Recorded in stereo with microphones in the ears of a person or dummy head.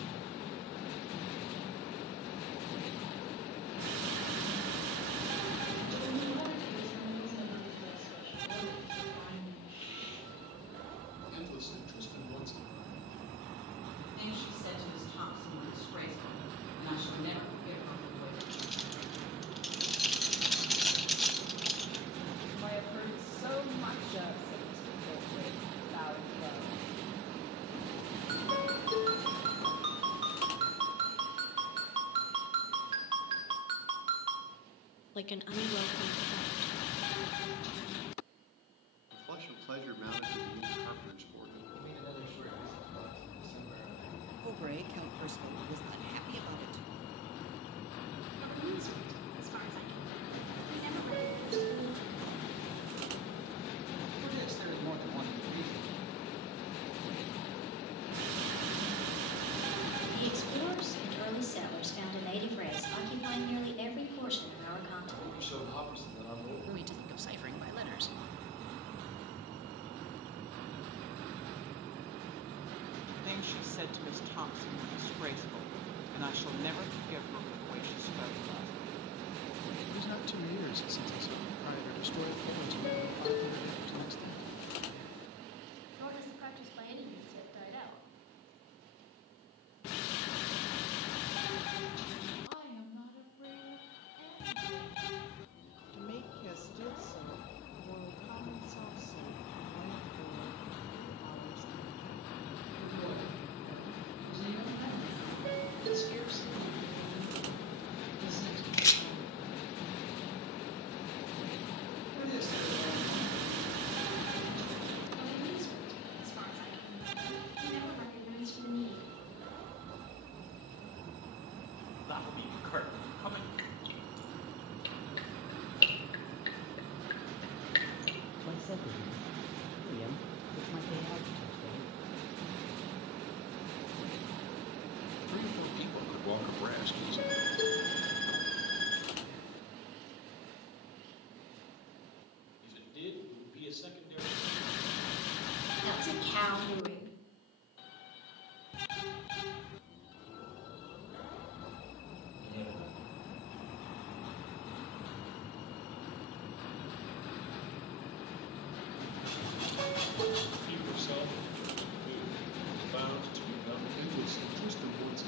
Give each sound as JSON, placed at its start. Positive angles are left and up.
{"t": 5.9, "sound": "a woman speaking", "side_deg": 50, "distance_m": 4.5}
{"t": 9.7, "sound": "a hiss", "side_deg": 30, "distance_m": 1.4}
{"t": 11.3, "sound": "a man speaking", "side_deg": 65, "distance_m": 4.5}
{"t": 14.0, "sound": "a woman speaking", "side_deg": 65, "distance_m": 3.5}
{"t": 18.4, "sound": "keys jangling", "side_deg": 0, "distance_m": 0.7}
{"t": 22.5, "sound": "a woman speaking", "side_deg": 10, "distance_m": 1.1}
{"t": 28.3, "sound": "a ringtone", "side_deg": -25, "distance_m": 1.3}
{"t": 35.1, "sound": "a woman speaking", "side_deg": 40, "distance_m": 0.7}
{"t": 39.1, "sound": "a man speaking", "side_deg": -80, "distance_m": 1.2}
{"t": 41.7, "sound": "a man speaking", "side_deg": 35, "distance_m": 1.8}
{"t": 44.4, "sound": "a man speaking", "side_deg": -30, "distance_m": 0.6}
{"t": 48.4, "sound": "a woman speaking", "side_deg": -60, "distance_m": 1.4}
{"t": 54.2, "sound": "a man speaking", "side_deg": -15, "distance_m": 1.6}
{"t": 60.1, "sound": "a woman speaking", "side_deg": 35, "distance_m": 3.0}
{"t": 65.1, "sound": "a man speaking", "side_deg": 30, "distance_m": 3.5}
{"t": 66.7, "sound": "a man speaking", "side_deg": -55, "distance_m": 0.5}
{"t": 73.1, "sound": "a woman speaking", "side_deg": -10, "distance_m": 0.6}
{"t": 79.9, "sound": "a man speaking", "side_deg": 50, "distance_m": 0.6}
{"t": 86.0, "sound": "a woman speaking", "side_deg": -85, "distance_m": 1.8}
{"t": 92.5, "sound": "a woman speaking", "side_deg": 75, "distance_m": 1.6}
{"t": 95.9, "sound": "a woman speaking", "side_deg": 40, "distance_m": 0.5}
{"t": 102.8, "sound": "a woman speaking", "side_deg": 35, "distance_m": 6.5}
{"t": 108.7, "sound": "chopping", "side_deg": 15, "distance_m": 1.0}
{"t": 112.2, "sound": "a man speaking", "side_deg": 40, "distance_m": 7.0}
{"t": 115.2, "sound": "a woman speaking", "side_deg": 60, "distance_m": 7.5}
{"t": 122.1, "sound": "a man speaking", "side_deg": 20, "distance_m": 1.5}
{"t": 123.6, "sound": "dripping", "side_deg": 25, "distance_m": 0.8}
{"t": 128.4, "sound": "a man speaking", "side_deg": 10, "distance_m": 0.6}
{"t": 135.3, "sound": "a man speaking", "side_deg": 60, "distance_m": 1.0}
{"t": 137.3, "sound": "a violin", "side_deg": 5, "distance_m": 0.8}
{"t": 142.6, "sound": "a man speaking", "side_deg": 60, "distance_m": 3.5}
{"t": 145.8, "sound": "a woman speaking", "side_deg": 65, "distance_m": 3.0}
{"t": 152.3, "sound": "a man speaking", "side_deg": 80, "distance_m": 2.5}
{"t": 159.2, "sound": "sawing", "side_deg": 35, "distance_m": 1.9}
{"t": 160.7, "sound": "a man speaking", "side_deg": 50, "distance_m": 2.5}
{"t": 164.0, "sound": "a man speaking", "side_deg": -75, "distance_m": 1.0}